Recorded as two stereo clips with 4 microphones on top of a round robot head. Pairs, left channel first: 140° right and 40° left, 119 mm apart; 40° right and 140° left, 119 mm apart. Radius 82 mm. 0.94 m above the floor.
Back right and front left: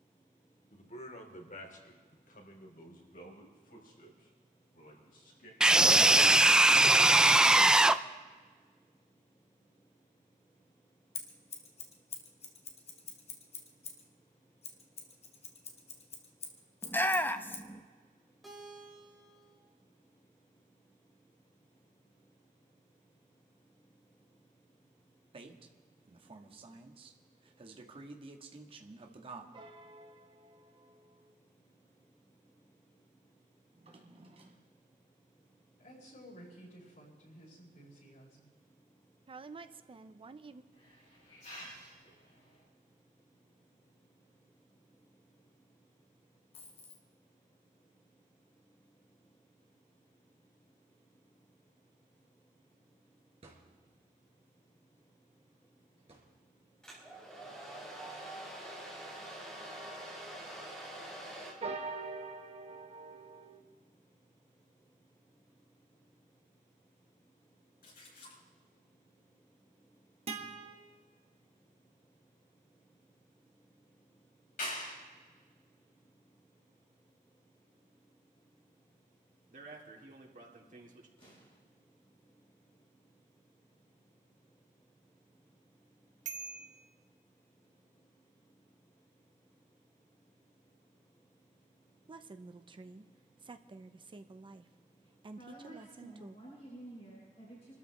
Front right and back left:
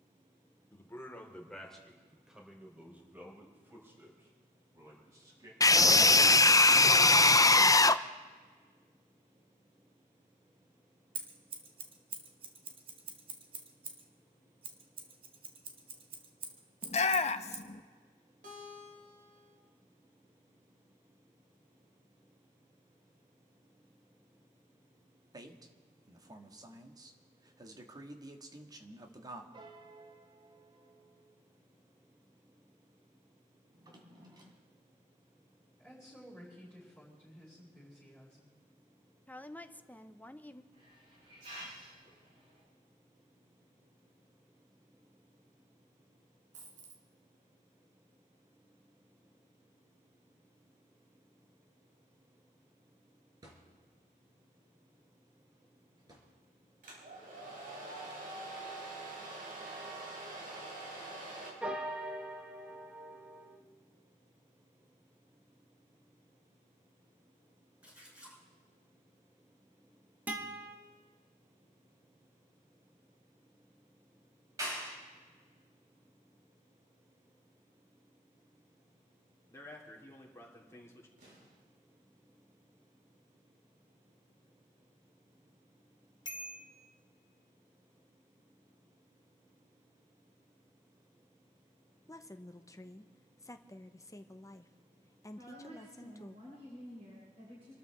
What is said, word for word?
The bird on the basket, the coming of those velvet footsteps were like the skin. Ass! Fate, in the form of science, has decreed the extinction of the god. And so Ricky defunct in his enthusiasm. Charlie might spend one evening. Thereafter, he only brought them things which... Blessed little tree, set there to save a life, and teach a lesson to a one evening year every two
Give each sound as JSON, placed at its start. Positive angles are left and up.
{"t": 0.7, "sound": "a man speaking", "azimuth_deg": -105, "distance_m": 2.5}
{"t": 5.6, "sound": "a scream", "azimuth_deg": -40, "distance_m": 0.7}
{"t": 11.2, "sound": "scissors", "azimuth_deg": -175, "distance_m": 1.8}
{"t": 16.8, "sound": "a shout", "azimuth_deg": -70, "distance_m": 0.8}
{"t": 18.4, "sound": "a guitar", "azimuth_deg": 125, "distance_m": 4.5}
{"t": 25.3, "sound": "a man speaking", "azimuth_deg": 85, "distance_m": 1.6}
{"t": 29.5, "sound": "a piano", "azimuth_deg": 90, "distance_m": 1.3}
{"t": 33.7, "sound": "a drawer", "azimuth_deg": 85, "distance_m": 2.0}
{"t": 35.8, "sound": "a woman speaking", "azimuth_deg": -130, "distance_m": 6.5}
{"t": 39.3, "sound": "a woman speaking", "azimuth_deg": 35, "distance_m": 0.9}
{"t": 40.7, "sound": "a hiss", "azimuth_deg": 180, "distance_m": 8.5}
{"t": 46.5, "sound": "a dropped coin", "azimuth_deg": 175, "distance_m": 2.0}
{"t": 53.4, "sound": "a thud", "azimuth_deg": 80, "distance_m": 3.5}
{"t": 56.8, "sound": "a hair dryer", "azimuth_deg": 135, "distance_m": 4.5}
{"t": 61.6, "sound": "a piano", "azimuth_deg": 60, "distance_m": 1.6}
{"t": 67.8, "sound": "a splash", "azimuth_deg": -140, "distance_m": 6.0}
{"t": 70.3, "sound": "a guitar", "azimuth_deg": 65, "distance_m": 2.0}
{"t": 74.6, "sound": "a clap", "azimuth_deg": -155, "distance_m": 6.0}
{"t": 79.5, "sound": "a man speaking", "azimuth_deg": 30, "distance_m": 3.0}
{"t": 81.2, "sound": "an explosion", "azimuth_deg": 165, "distance_m": 5.5}
{"t": 86.2, "sound": "a bicycle bell", "azimuth_deg": 15, "distance_m": 2.5}
{"t": 92.1, "sound": "a woman speaking", "azimuth_deg": 15, "distance_m": 0.9}
{"t": 95.3, "sound": "a woman speaking", "azimuth_deg": 175, "distance_m": 9.0}